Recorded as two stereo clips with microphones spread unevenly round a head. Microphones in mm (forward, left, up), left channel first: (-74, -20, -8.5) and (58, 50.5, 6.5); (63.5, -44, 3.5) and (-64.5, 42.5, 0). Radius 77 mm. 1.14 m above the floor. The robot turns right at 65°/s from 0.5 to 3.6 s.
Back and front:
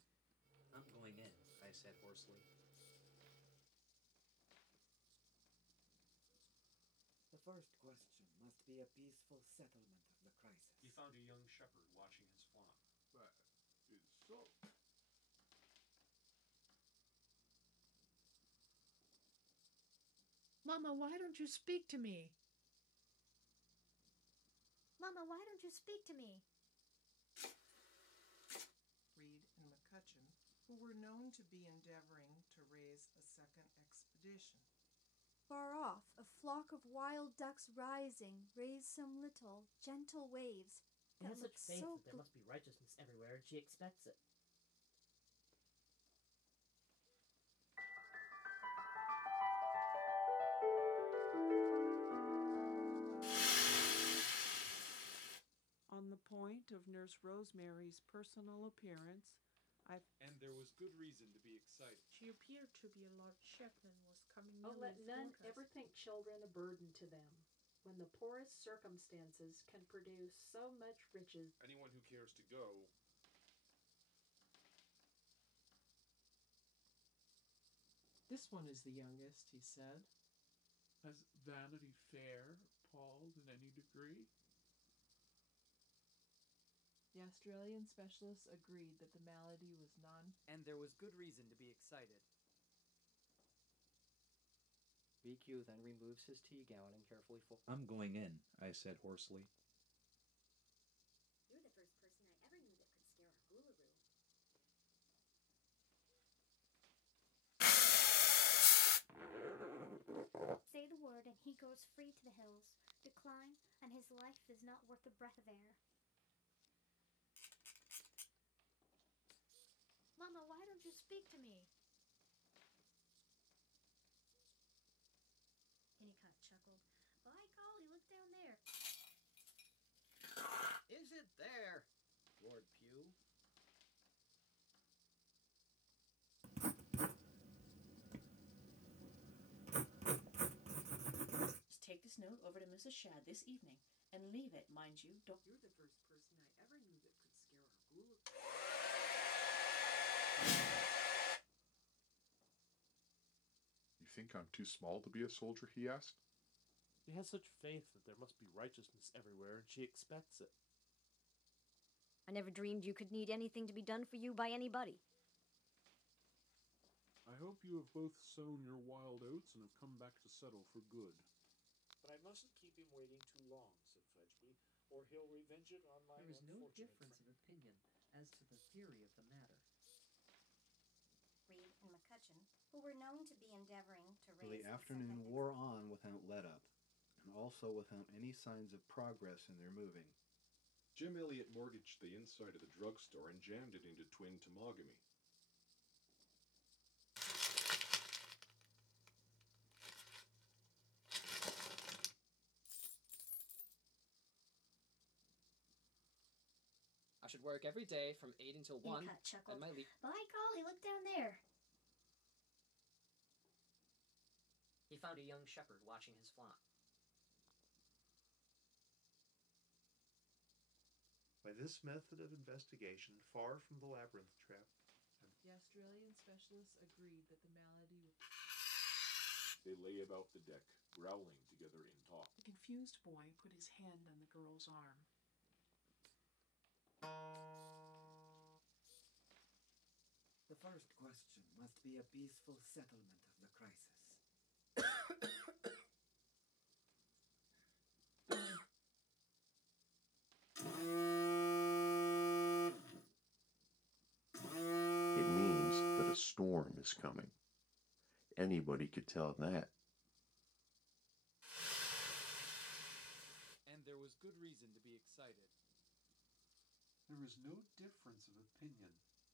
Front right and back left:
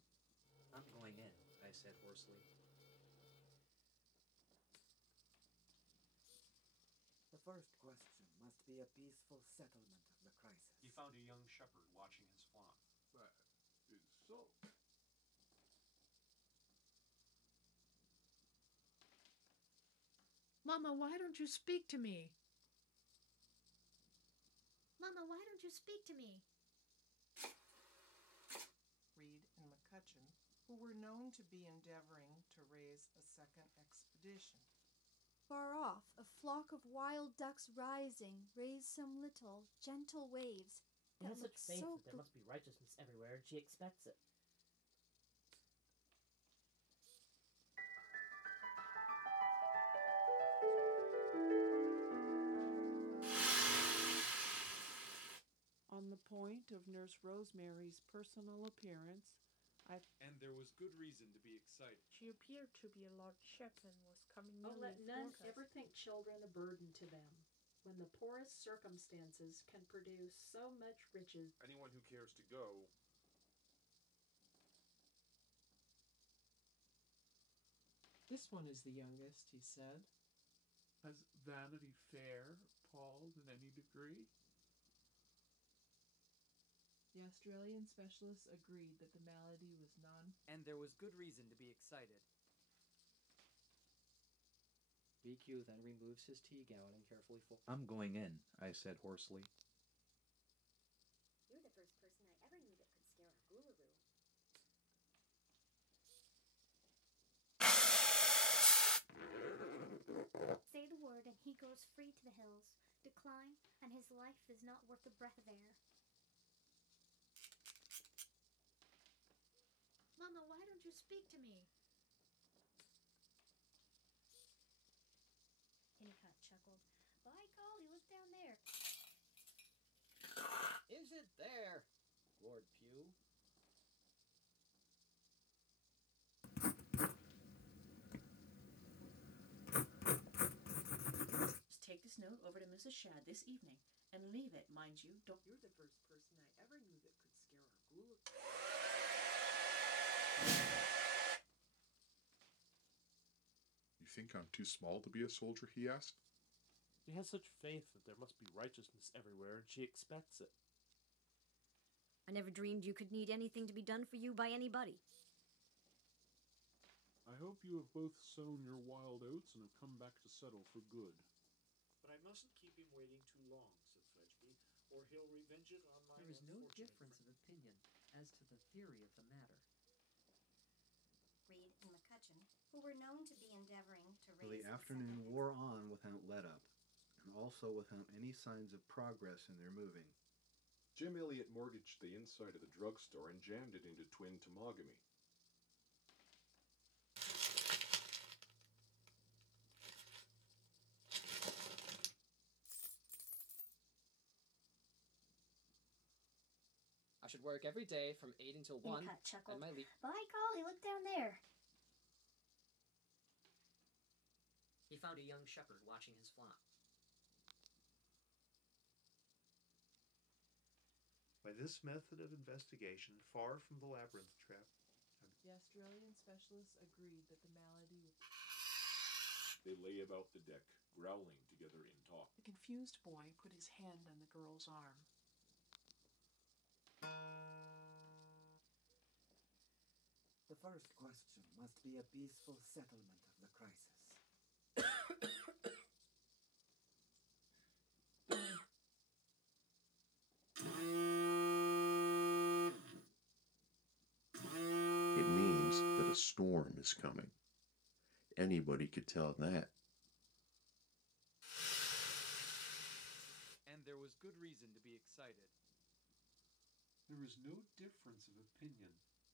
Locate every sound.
0.7 s a man speaking: 45° left, 3 m; by 2.5 s 165° left, 3 m
7.3 s a man speaking: 75° left, 1.2 m
10.8 s a man speaking: 125° right, 3 m
13.1 s a man speaking: 80° left, 1.5 m
14.6 s a snare drum: 135° left, 3 m
20.6 s a woman speaking: 10° right, 0.6 m
25.0 s a woman speaking: 135° left, 1.0 m
27.4 s chopping: 130° right, 3 m
29.2 s a woman speaking: 130° right, 1.8 m
35.5 s a woman speaking: 95° right, 0.6 m
41.2 s a man speaking: 145° right, 1.2 m
47.8 s a piano: 105° left, 1.8 m
53.2 s a splash: 135° right, 3 m
55.9 s a woman speaking: 165° right, 0.6 m
60.2 s a man speaking: 10° right, 0.9 m
62.1 s a woman speaking: 45° left, 1.1 m
64.6 s a woman speaking: 65° right, 2.5 m
71.6 s a man speaking: 70° left, 1.6 m
78.3 s a woman speaking: 95° right, 1.5 m
81.0 s a woman speaking: 140° right, 0.8 m
87.1 s a woman speaking: 115° left, 0.9 m
90.5 s a man speaking: 100° right, 0.6 m
95.2 s a man speaking: 110° left, 1.4 m
97.7 s a man speaking: 65° left, 0.6 m
101.5 s a woman speaking: 130° right, 2.5 m
107.6 s breathing: 120° right, 0.5 m
109.1 s a zipper: 55° right, 0.8 m
110.7 s a woman speaking: straight behind, 1.0 m
117.4 s a camera shutter: 130° left, 1.1 m
120.2 s a woman speaking: 130° left, 1.3 m
126.0 s a woman speaking: 10° left, 1.1 m
128.7 s a crack: 95° right, 1.4 m
130.9 s a man speaking: 155° right, 1.2 m
136.4 s writing: 15° right, 0.7 m
141.7 s a woman speaking: 165° left, 2 m
145.4 s a woman speaking: 115° right, 2.5 m
148.3 s a hair dryer: 175° left, 1.3 m
150.4 s a whoosh: 140° right, 1.7 m
154.0 s a man speaking: 70° right, 0.7 m
157.1 s a man speaking: 95° right, 0.7 m
162.3 s a woman speaking: 125° left, 0.5 m
167.3 s a man speaking: 95° left, 0.6 m
172.0 s a man speaking: 135° left, 2.5 m
176.2 s a man speaking: 5° right, 1.0 m
181.5 s a woman speaking: 65° right, 1.9 m
184.4 s a man speaking: 165° left, 1.1 m
191.0 s a man speaking: 105° right, 2 m
197.2 s crumpling: 110° left, 1.0 m
202.7 s a dropped coin: 100° right, 1.3 m
207.2 s a man speaking: 85° left, 0.9 m
208.8 s a woman speaking: 110° right, 2.5 m
214.9 s a man speaking: 60° right, 1.7 m
221.4 s a man speaking: 10° right, 1.0 m
225.4 s a woman speaking: 40° left, 1.2 m
228.2 s cutlery clinking: 150° right, 0.7 m
229.7 s a man speaking: 85° right, 2 m
232.4 s a woman speaking: 125° right, 1.3 m
237.0 s a guitar: 70° right, 0.9 m
240.5 s a man speaking: 145° right, 1.8 m
244.8 s a cough: 95° left, 0.9 m
250.6 s a phone buzzing: 135° left, 1.7 m
255.2 s a man speaking: 70° right, 0.8 m
261.4 s a splash: 55° right, 1.9 m
263.7 s a man speaking: 70° left, 0.7 m
267.1 s a man speaking: 100° left, 2.5 m